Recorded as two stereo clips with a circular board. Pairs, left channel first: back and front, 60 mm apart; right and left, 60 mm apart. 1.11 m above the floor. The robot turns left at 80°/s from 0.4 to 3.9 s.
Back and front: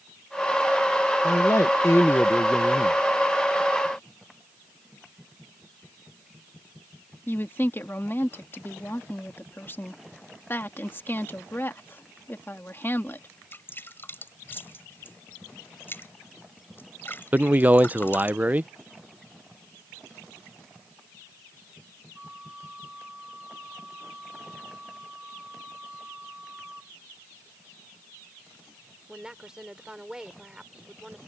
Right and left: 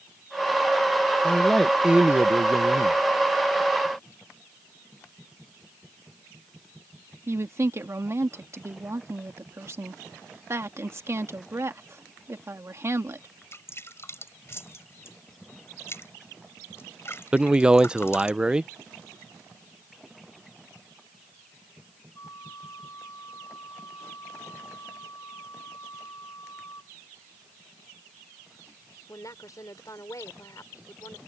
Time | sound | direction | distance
1.2 | a man speaking | 150° right | ?
7.3 | a woman speaking | 130° left | ?
13.5 | dripping | 130° right | ?
17.3 | a man speaking | 30° left | ?
22.1 | a flute | 70° right | ?
29.1 | a woman speaking | 75° right | ?